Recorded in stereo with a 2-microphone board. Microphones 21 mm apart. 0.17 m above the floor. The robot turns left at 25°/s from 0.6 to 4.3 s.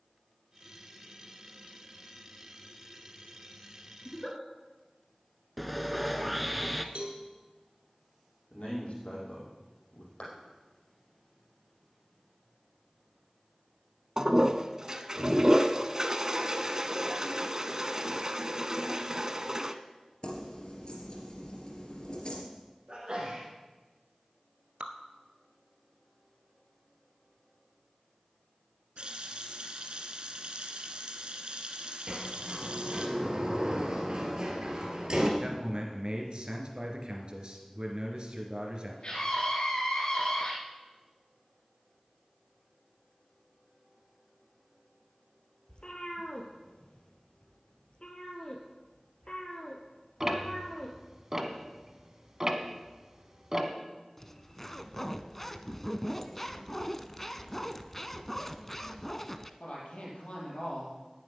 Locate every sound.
4.0 s a giggle: 25° left (ahead or behind), 2.5 m; by 4.4 s 30° left (ahead or behind), 2.5 m
5.6 s sawing: 5° right (ahead or behind), 0.8 m
7.0 s a cowbell: 65° right (ahead or behind), 2.5 m
8.5 s a man speaking: 75° left (ahead or behind), 5.5 m
10.2 s a clap: 70° left (ahead or behind), 5 m
14.2 s a toilet flushing: 35° right (ahead or behind), 0.6 m
20.2 s keys jangling: 50° left (ahead or behind), 2.5 m
22.9 s a sneeze: 40° right (ahead or behind), 2.5 m
24.8 s dripping: 70° right (ahead or behind), 0.9 m
29.0 s a running tap: 55° right (ahead or behind), 1.4 m
32.1 s a sliding door: 40° right (ahead or behind), 2 m
35.4 s a man speaking: 50° right (ahead or behind), 2.5 m
39.0 s a scream: 45° left (ahead or behind), 2 m
45.7 s a cat meowing: 45° left (ahead or behind), 1.9 m
50.2 s ticking: 25° right (ahead or behind), 1.2 m
54.2 s a zipper: 10° left (ahead or behind), 0.6 m
59.6 s a woman speaking: 75° left (ahead or behind), 5.5 m